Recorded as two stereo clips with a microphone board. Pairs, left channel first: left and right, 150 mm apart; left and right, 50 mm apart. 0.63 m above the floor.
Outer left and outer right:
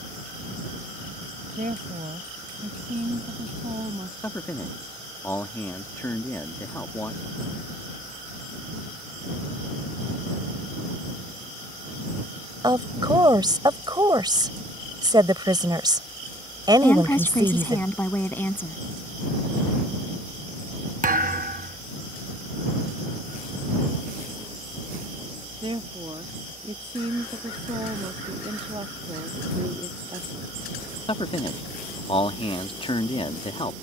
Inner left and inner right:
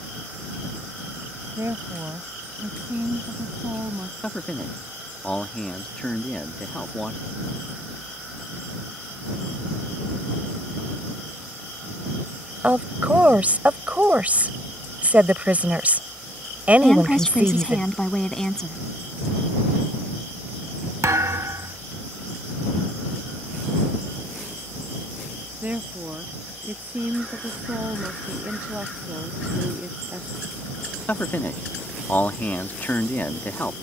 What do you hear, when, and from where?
1.6 s a woman speaking: 65° right (ahead or behind); by 4.1 s 45° right (ahead or behind)
4.2 s a man speaking: 15° left (ahead or behind)
12.6 s a woman speaking: 30° right (ahead or behind)
16.8 s a woman speaking: 15° left (ahead or behind)
21.0 s a thud: 65° right (ahead or behind)
25.6 s a woman speaking: 35° right (ahead or behind)
31.1 s a man speaking: 35° left (ahead or behind)